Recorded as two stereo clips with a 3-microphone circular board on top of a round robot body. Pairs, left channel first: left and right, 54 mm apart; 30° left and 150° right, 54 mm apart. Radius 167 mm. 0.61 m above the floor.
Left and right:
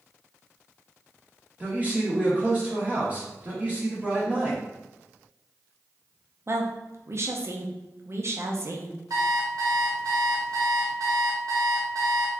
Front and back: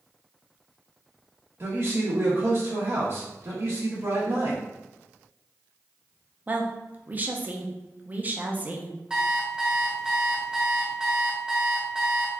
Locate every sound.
1.6 s a man speaking: 145° right, 1.3 m
6.5 s a woman speaking: 100° right, 0.9 m
9.1 s an alarm clock: 70° right, 0.5 m